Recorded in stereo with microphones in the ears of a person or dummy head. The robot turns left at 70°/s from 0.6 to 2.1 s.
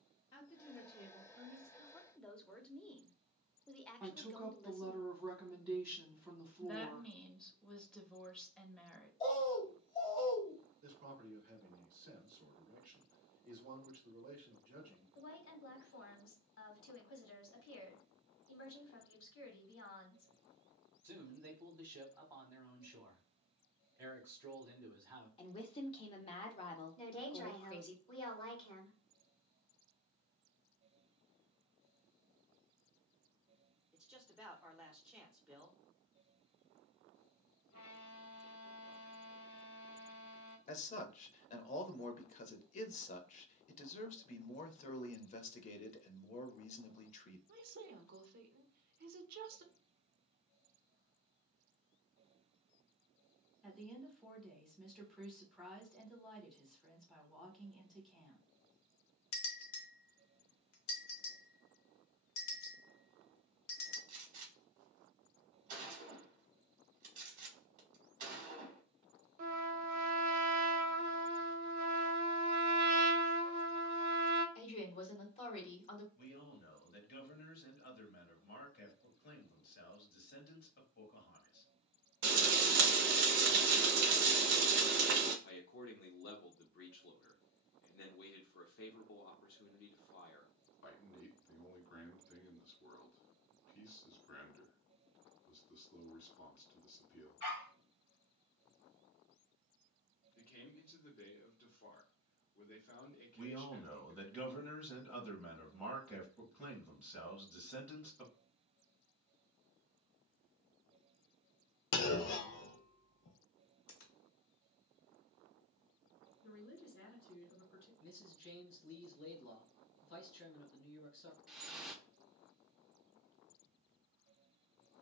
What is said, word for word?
At the dinner table, Ernest, what do those words mean? Will he I actually took go up and the listen? letter of recommendation from the floor. That means was divorce and marriage. Oh! Oh! This property of having a sense or direction is one which the relation of judging... The white and black forms of two inquisitors appeared, emerging from the obscurity beyond. Soon they pulled the ship up on their own shore. Eric strolled into his house. And with them came a mad rival. No danger, I hope. Crazy. We all like him. It's just about our last chance, Bill. As such, and all the more because it is such, it deserves to be more thoroughly investigated and more reasonably treated. I say, Uncle Phaeton, is it just a... At the end of four days, Mister Prue surprised and delighted his friends by walking into camp. Adrian was an authority on the... We all know that governors and other men of mark have proclaimed themselves descendants of Pocahontas. I accordingly leveled the breech loader, and then waited for a favorable opportunity to fire. Fightin' ain't the only grand thing in this world. Peace is grander, was the slow response to this appeal. They came into the Bay of Defar, where they found a... We all know that governors and other men of mark have proclaimed themselves descendants of... The religious attitude of a particular... Missus James Lees Laidlaw, Vice Chairman of the New York Suffrage...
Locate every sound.
0.3 s a woman speaking: 35° left, 0.9 m; by 1.8 s 50° right, 0.9 m
1.9 s a woman speaking: 25° left (ahead or behind), 0.6 m; by 5.0 s 10° left (ahead or behind), 0.6 m
4.0 s a woman speaking: 5° left (ahead or behind), 1.1 m
6.6 s a woman speaking: 10° left (ahead or behind), 0.9 m
9.2 s a bird: 25° left (ahead or behind), 1.6 m
10.8 s a man speaking: 45° right (ahead or behind), 0.9 m
15.2 s a woman speaking: 85° left, 1.4 m
21.0 s a man speaking: 20° right (ahead or behind), 1.1 m
25.4 s a woman speaking: 35° left (ahead or behind), 0.6 m
27.0 s a woman speaking: 35° left (ahead or behind), 1.5 m
33.9 s a man speaking: 5° right (ahead or behind), 0.8 m
37.7 s a violin: 55° left (ahead or behind), 1.6 m
40.7 s a man speaking: 50° left (ahead or behind), 0.6 m
47.5 s a woman speaking: 55° right (ahead or behind), 0.7 m
53.6 s a woman speaking: 5° left (ahead or behind), 1.1 m
59.3 s a bell: 70° left (ahead or behind), 0.6 m
64.1 s a gunshot: 40° right (ahead or behind), 1.0 m
69.4 s a trumpet: 50° right (ahead or behind), 0.7 m
74.5 s a woman speaking: 45° left (ahead or behind), 1.3 m
76.2 s a man speaking: 65° left (ahead or behind), 1.3 m
82.2 s frying: 65° right (ahead or behind), 0.7 m
85.4 s a man speaking: 60° left (ahead or behind), 0.5 m
90.8 s a man speaking: 80° left, 1.5 m
97.4 s a dog barking: 45° left (ahead or behind), 1.5 m
100.3 s a man speaking: 35° left (ahead or behind), 0.7 m
103.3 s a man speaking: 15° left (ahead or behind), 1.0 m
111.9 s a clunk: 75° left (ahead or behind), 0.5 m
113.9 s a finger snap: 65° left (ahead or behind), 1.7 m
116.4 s a woman speaking: 70° left (ahead or behind), 1.6 m
118.0 s a man speaking: 85° left, 1.5 m
121.5 s dripping: 5° left (ahead or behind), 0.5 m